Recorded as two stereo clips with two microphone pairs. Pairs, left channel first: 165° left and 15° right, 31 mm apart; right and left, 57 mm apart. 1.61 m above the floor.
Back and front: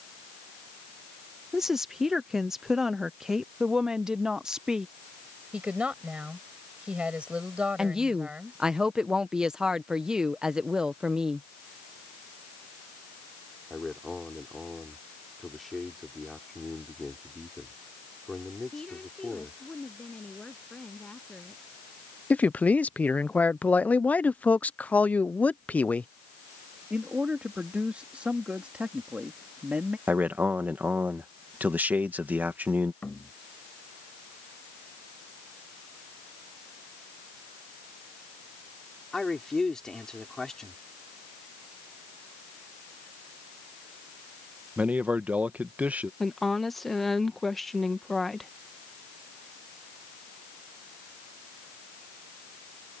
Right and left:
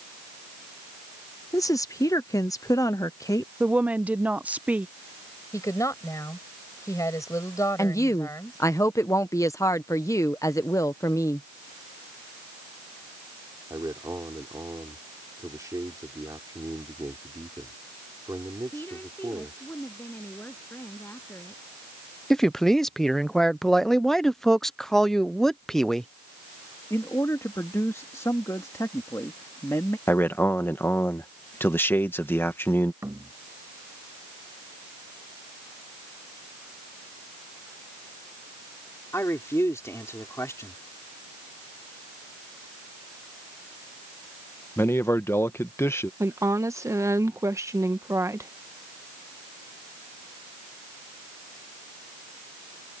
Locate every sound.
1.5 s a woman speaking: 95° right
3.6 s a woman speaking: 45° left
5.5 s a woman speaking: 65° right
7.8 s a woman speaking: 85° right
13.7 s a man speaking: 80° left
18.7 s a woman speaking: 135° right
22.3 s a man speaking: 170° right
26.9 s a man speaking: 65° right
30.1 s a man speaking: 40° right
33.0 s knocking: 135° left
39.1 s a man speaking: 120° right
44.8 s a man speaking: 50° right
46.2 s a woman speaking: 85° left